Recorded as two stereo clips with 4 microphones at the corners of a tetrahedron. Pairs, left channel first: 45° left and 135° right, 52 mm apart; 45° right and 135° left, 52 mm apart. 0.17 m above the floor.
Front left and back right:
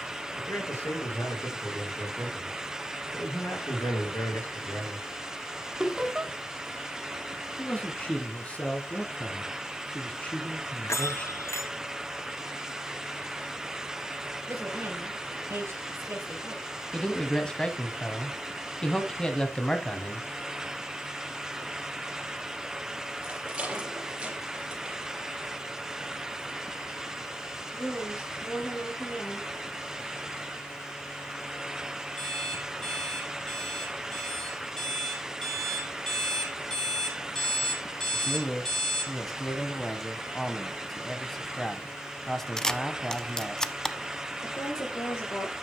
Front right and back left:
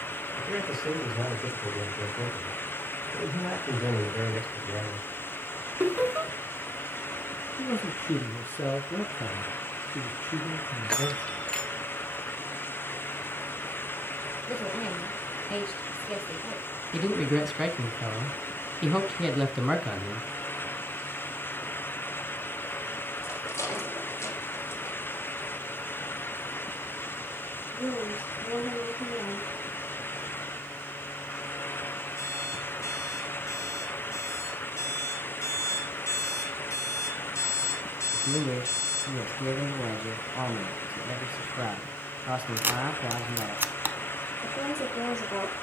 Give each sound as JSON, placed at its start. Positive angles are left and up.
{"t": 0.3, "sound": "a man speaking", "azimuth_deg": 50, "distance_m": 4.0}
{"t": 5.8, "sound": "laughter", "azimuth_deg": 155, "distance_m": 1.3}
{"t": 7.6, "sound": "a man speaking", "azimuth_deg": -15, "distance_m": 1.8}
{"t": 10.8, "sound": "a bell", "azimuth_deg": 25, "distance_m": 0.9}
{"t": 14.5, "sound": "a woman speaking", "azimuth_deg": -115, "distance_m": 3.0}
{"t": 16.9, "sound": "a man speaking", "azimuth_deg": 65, "distance_m": 1.2}
{"t": 23.2, "sound": "a rattle", "azimuth_deg": -65, "distance_m": 4.5}
{"t": 27.7, "sound": "a woman speaking", "azimuth_deg": 15, "distance_m": 5.0}
{"t": 32.2, "sound": "an alarm clock", "azimuth_deg": -35, "distance_m": 3.0}
{"t": 38.1, "sound": "a man speaking", "azimuth_deg": 120, "distance_m": 1.1}
{"t": 42.6, "sound": "a camera shutter", "azimuth_deg": 115, "distance_m": 0.6}
{"t": 44.4, "sound": "a woman speaking", "azimuth_deg": 35, "distance_m": 6.5}